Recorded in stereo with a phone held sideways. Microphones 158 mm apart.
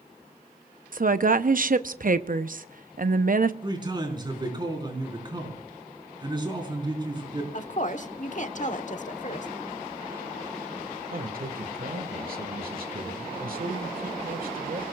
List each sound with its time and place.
0.9 s a woman speaking: 60° right (ahead or behind), 0.7 m
3.6 s a man speaking: 30° right (ahead or behind), 4.5 m
7.5 s a woman speaking: 50° left (ahead or behind), 1.2 m
11.1 s a man speaking: 65° right (ahead or behind), 1.7 m